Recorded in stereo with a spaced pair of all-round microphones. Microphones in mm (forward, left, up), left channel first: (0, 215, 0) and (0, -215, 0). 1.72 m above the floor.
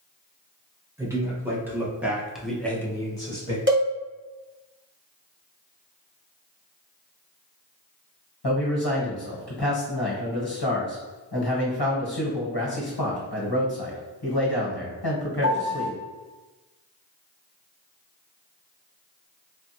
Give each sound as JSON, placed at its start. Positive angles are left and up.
{"t": 1.0, "sound": "a man speaking", "side_deg": -5, "distance_m": 1.6}
{"t": 3.7, "sound": "a cowbell", "side_deg": -30, "distance_m": 0.8}
{"t": 8.4, "sound": "a man speaking", "side_deg": 60, "distance_m": 1.0}
{"t": 15.4, "sound": "a piano", "side_deg": 25, "distance_m": 1.3}